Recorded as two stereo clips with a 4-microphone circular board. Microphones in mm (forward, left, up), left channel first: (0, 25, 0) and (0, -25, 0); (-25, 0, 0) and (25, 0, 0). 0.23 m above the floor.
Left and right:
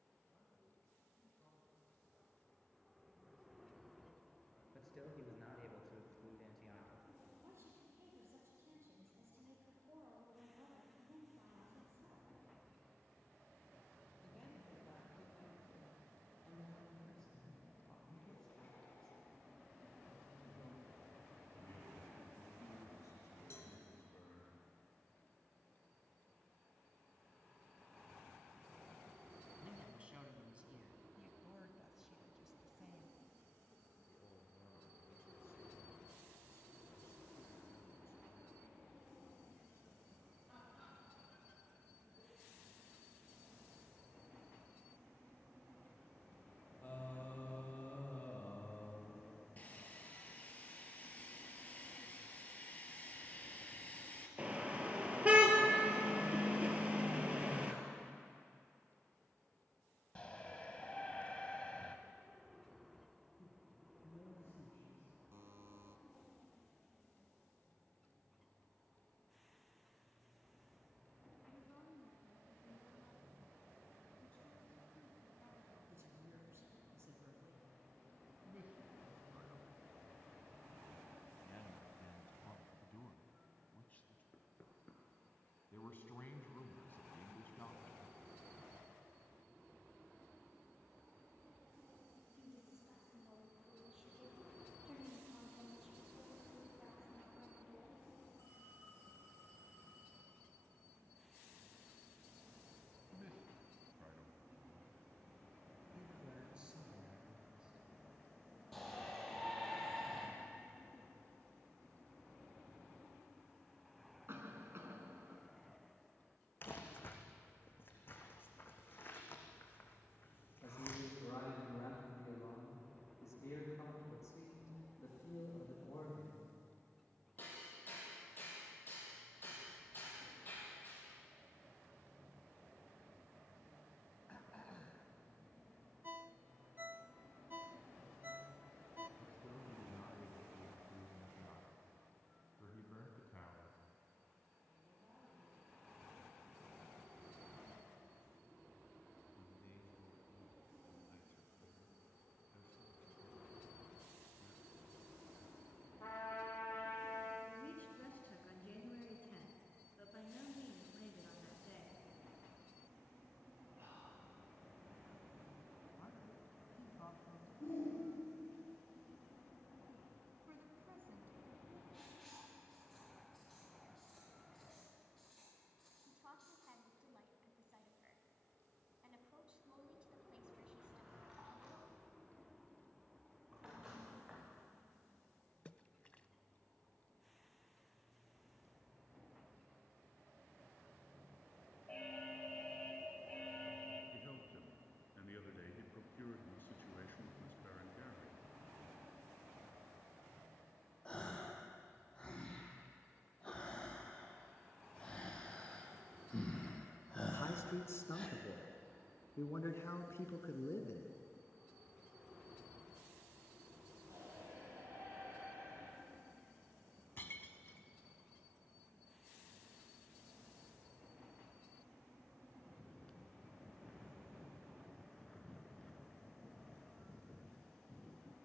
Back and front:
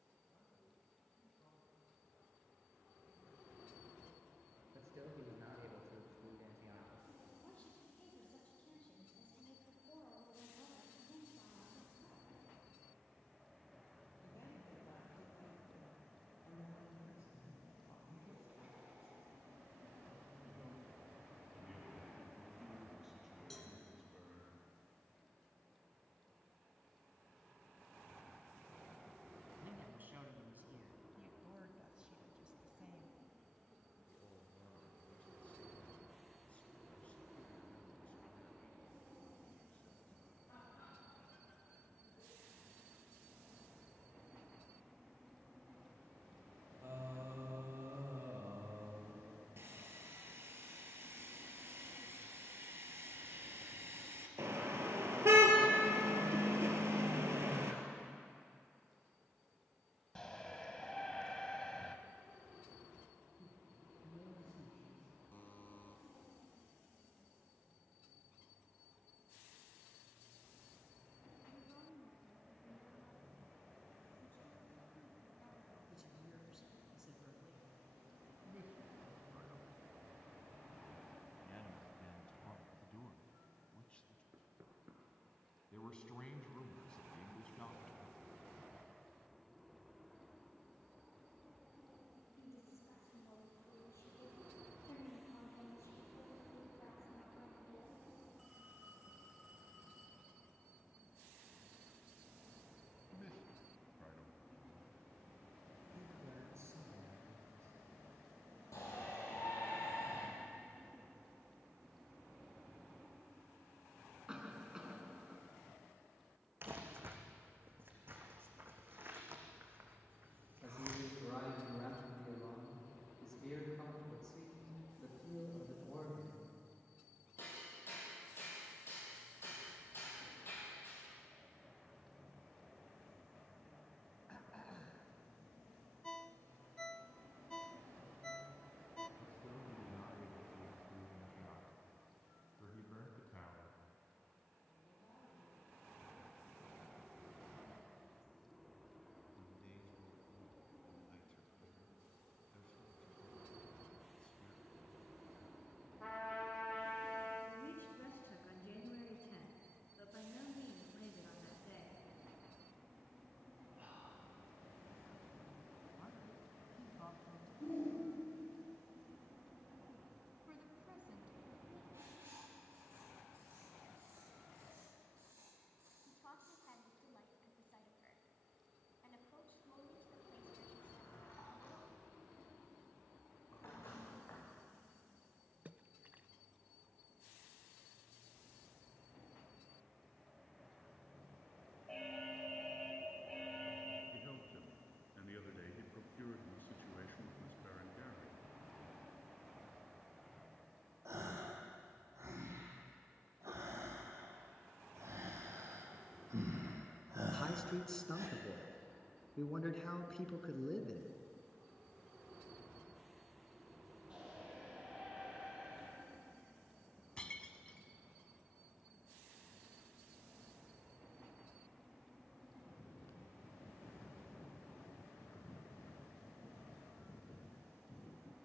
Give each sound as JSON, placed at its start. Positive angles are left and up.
{"t": 0.3, "sound": "a man speaking", "azimuth_deg": -175, "distance_m": 9.5}
{"t": 4.7, "sound": "a man speaking", "azimuth_deg": 5, "distance_m": 4.0}
{"t": 7.4, "sound": "a woman speaking", "azimuth_deg": -120, "distance_m": 6.5}
{"t": 14.2, "sound": "a woman speaking", "azimuth_deg": 165, "distance_m": 6.5}
{"t": 18.1, "sound": "laughter", "azimuth_deg": 55, "distance_m": 2.0}
{"t": 20.4, "sound": "a man speaking", "azimuth_deg": 80, "distance_m": 7.5}
{"t": 23.5, "sound": "a cowbell", "azimuth_deg": 95, "distance_m": 3.0}
{"t": 29.6, "sound": "a man speaking", "azimuth_deg": -35, "distance_m": 2.0}
{"t": 31.2, "sound": "a woman speaking", "azimuth_deg": -30, "distance_m": 1.4}
{"t": 34.1, "sound": "a man speaking", "azimuth_deg": 120, "distance_m": 2.5}
{"t": 40.5, "sound": "laughter", "azimuth_deg": -175, "distance_m": 9.5}
{"t": 46.8, "sound": "singing", "azimuth_deg": 35, "distance_m": 1.5}
{"t": 49.6, "sound": "sawing", "azimuth_deg": 35, "distance_m": 2.0}
{"t": 54.4, "sound": "a car horn", "azimuth_deg": -25, "distance_m": 2.5}
{"t": 60.1, "sound": "a shout", "azimuth_deg": 120, "distance_m": 1.6}
{"t": 63.4, "sound": "a man speaking", "azimuth_deg": 125, "distance_m": 4.5}
{"t": 65.3, "sound": "a buzzer", "azimuth_deg": -130, "distance_m": 1.2}
{"t": 71.4, "sound": "a woman speaking", "azimuth_deg": 140, "distance_m": 2.0}
{"t": 75.9, "sound": "a woman speaking", "azimuth_deg": -80, "distance_m": 3.0}
{"t": 78.5, "sound": "a man speaking", "azimuth_deg": -40, "distance_m": 1.9}
{"t": 81.4, "sound": "a man speaking", "azimuth_deg": 125, "distance_m": 1.3}
{"t": 84.3, "sound": "knocking", "azimuth_deg": 35, "distance_m": 3.0}
{"t": 85.7, "sound": "a man speaking", "azimuth_deg": 115, "distance_m": 2.0}
{"t": 92.4, "sound": "a woman speaking", "azimuth_deg": -165, "distance_m": 7.0}
{"t": 98.4, "sound": "a phone ringing", "azimuth_deg": 85, "distance_m": 8.0}
{"t": 103.1, "sound": "a man speaking", "azimuth_deg": -120, "distance_m": 1.1}
{"t": 105.9, "sound": "a man speaking", "azimuth_deg": -20, "distance_m": 3.5}
{"t": 108.7, "sound": "a shout", "azimuth_deg": 175, "distance_m": 7.0}
{"t": 114.3, "sound": "a cough", "azimuth_deg": -70, "distance_m": 2.5}
{"t": 116.6, "sound": "crumpling", "azimuth_deg": 45, "distance_m": 2.5}
{"t": 120.6, "sound": "a man speaking", "azimuth_deg": 105, "distance_m": 9.5}
{"t": 127.4, "sound": "hammering", "azimuth_deg": 140, "distance_m": 6.0}
{"t": 134.3, "sound": "throat clearing", "azimuth_deg": 130, "distance_m": 1.5}
{"t": 136.0, "sound": "a ringtone", "azimuth_deg": -110, "distance_m": 0.6}
{"t": 139.2, "sound": "a man speaking", "azimuth_deg": 130, "distance_m": 2.0}
{"t": 144.6, "sound": "a woman speaking", "azimuth_deg": -160, "distance_m": 5.5}
{"t": 149.3, "sound": "a man speaking", "azimuth_deg": 115, "distance_m": 2.5}
{"t": 156.0, "sound": "a trumpet", "azimuth_deg": 100, "distance_m": 9.0}
{"t": 157.5, "sound": "a woman speaking", "azimuth_deg": 140, "distance_m": 3.0}
{"t": 163.8, "sound": "whispering", "azimuth_deg": -55, "distance_m": 5.5}
{"t": 166.0, "sound": "a man speaking", "azimuth_deg": 105, "distance_m": 1.9}
{"t": 167.6, "sound": "a shout", "azimuth_deg": 130, "distance_m": 5.5}
{"t": 170.5, "sound": "a woman speaking", "azimuth_deg": -60, "distance_m": 1.8}
{"t": 171.9, "sound": "writing", "azimuth_deg": 5, "distance_m": 9.5}
{"t": 176.1, "sound": "a woman speaking", "azimuth_deg": -150, "distance_m": 2.0}
{"t": 180.8, "sound": "a drawer", "azimuth_deg": -160, "distance_m": 6.5}
{"t": 185.7, "sound": "a splash", "azimuth_deg": 35, "distance_m": 0.5}
{"t": 191.9, "sound": "an alarm", "azimuth_deg": 120, "distance_m": 2.0}
{"t": 194.1, "sound": "a man speaking", "azimuth_deg": 135, "distance_m": 2.5}
{"t": 201.1, "sound": "a gasp", "azimuth_deg": 20, "distance_m": 2.5}
{"t": 207.3, "sound": "a man speaking", "azimuth_deg": 100, "distance_m": 1.8}
{"t": 214.1, "sound": "a shout", "azimuth_deg": -70, "distance_m": 6.5}
{"t": 217.2, "sound": "breaking glass", "azimuth_deg": 120, "distance_m": 1.1}
{"t": 222.5, "sound": "snoring", "azimuth_deg": 165, "distance_m": 0.9}